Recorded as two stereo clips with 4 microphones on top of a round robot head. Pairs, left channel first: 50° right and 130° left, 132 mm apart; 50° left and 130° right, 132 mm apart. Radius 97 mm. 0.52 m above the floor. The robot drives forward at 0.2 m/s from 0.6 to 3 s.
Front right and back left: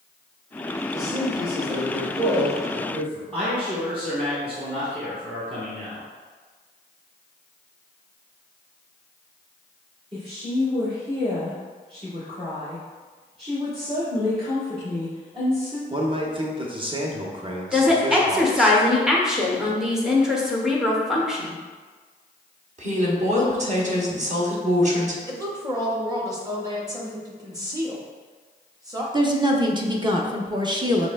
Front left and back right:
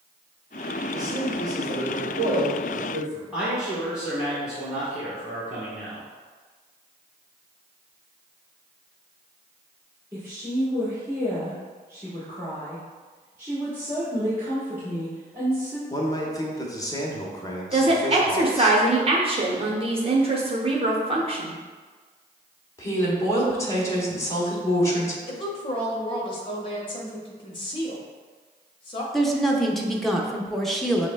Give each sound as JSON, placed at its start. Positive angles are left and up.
{"t": 0.9, "sound": "a man speaking", "azimuth_deg": 175, "distance_m": 1.7}
{"t": 3.3, "sound": "a man speaking", "azimuth_deg": 150, "distance_m": 1.5}
{"t": 10.1, "sound": "a woman speaking", "azimuth_deg": 170, "distance_m": 1.8}
{"t": 15.9, "sound": "a man speaking", "azimuth_deg": 100, "distance_m": 0.8}
{"t": 17.7, "sound": "a woman speaking", "azimuth_deg": -145, "distance_m": 1.0}
{"t": 22.8, "sound": "a woman speaking", "azimuth_deg": 115, "distance_m": 1.3}
{"t": 25.3, "sound": "a woman speaking", "azimuth_deg": 80, "distance_m": 0.9}
{"t": 29.1, "sound": "a woman speaking", "azimuth_deg": 140, "distance_m": 0.7}